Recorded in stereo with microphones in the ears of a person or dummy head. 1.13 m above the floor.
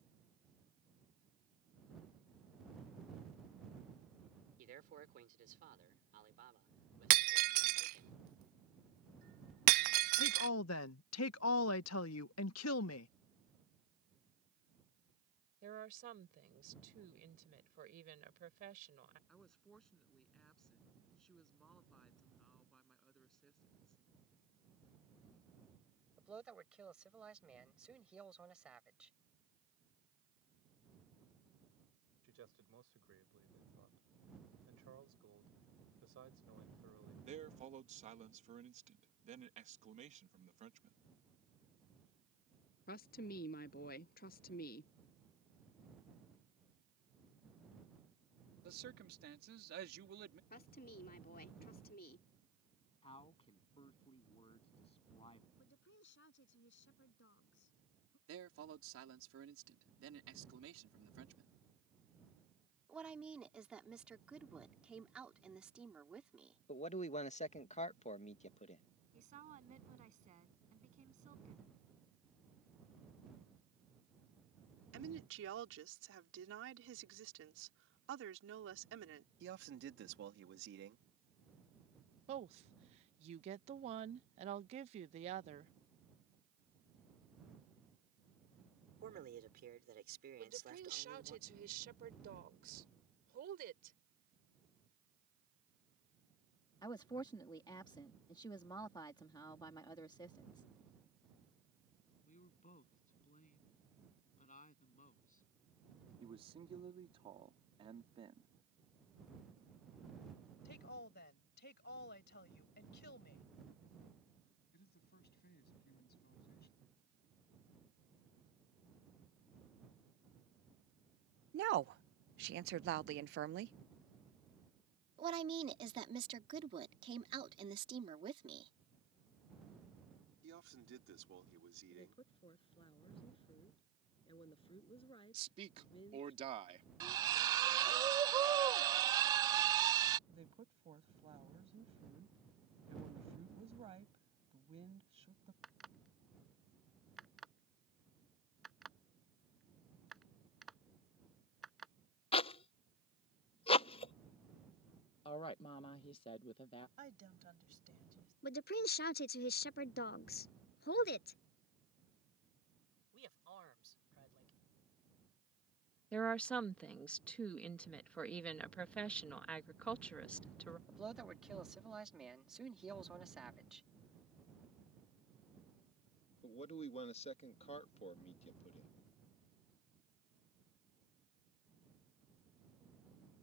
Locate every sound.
4.6 s a man speaking: 40° right (ahead or behind)
7.1 s breaking glass: 50° right (ahead or behind)
10.2 s a woman speaking: 80° left
15.6 s a woman speaking: 40° right (ahead or behind)
19.3 s a woman speaking: 5° right (ahead or behind)
26.2 s a man speaking: 10° right (ahead or behind)
32.2 s a man speaking: 80° right
37.3 s a man speaking: 45° right (ahead or behind)
42.9 s a woman speaking: 45° left (ahead or behind)
48.6 s a man speaking: 55° right (ahead or behind)
50.5 s a woman speaking: 45° left (ahead or behind)
53.0 s a man speaking: 30° left (ahead or behind)
55.6 s a woman speaking: 65° left (ahead or behind)
58.3 s a man speaking: 80° right
62.9 s a woman speaking: 10° right (ahead or behind)
66.7 s a man speaking: 35° left (ahead or behind)
69.1 s a woman speaking: 45° right (ahead or behind)
74.9 s a woman speaking: 70° right (ahead or behind)
79.4 s a man speaking: 70° right (ahead or behind)
82.3 s a woman speaking: 35° right (ahead or behind)
89.0 s a man speaking: 60° right (ahead or behind)
90.4 s a woman speaking: 50° right (ahead or behind)
96.8 s a woman speaking: 20° left (ahead or behind)
102.3 s a woman speaking: 40° left (ahead or behind)
106.2 s a man speaking: 35° right (ahead or behind)
110.7 s a woman speaking: 55° left (ahead or behind)
114.7 s a man speaking: 55° left (ahead or behind)
121.5 s a woman speaking: 65° right (ahead or behind)
125.2 s a woman speaking: 25° right (ahead or behind)
130.4 s a man speaking: 70° right (ahead or behind)
131.9 s a woman speaking: 25° left (ahead or behind)
135.3 s a man speaking: 25° right (ahead or behind)
137.0 s a splash: 15° right (ahead or behind)
140.3 s a woman speaking: 40° right (ahead or behind)
145.6 s an alarm clock: 5° right (ahead or behind)
152.3 s a zipper: 30° left (ahead or behind)
155.2 s a woman speaking: 35° left (ahead or behind)
157.0 s a woman speaking: 50° right (ahead or behind)
158.4 s a woman speaking: 45° left (ahead or behind)
163.1 s a man speaking: 80° right
166.1 s a woman speaking: 10° left (ahead or behind)
170.9 s a man speaking: 5° right (ahead or behind)
176.4 s a man speaking: 40° left (ahead or behind)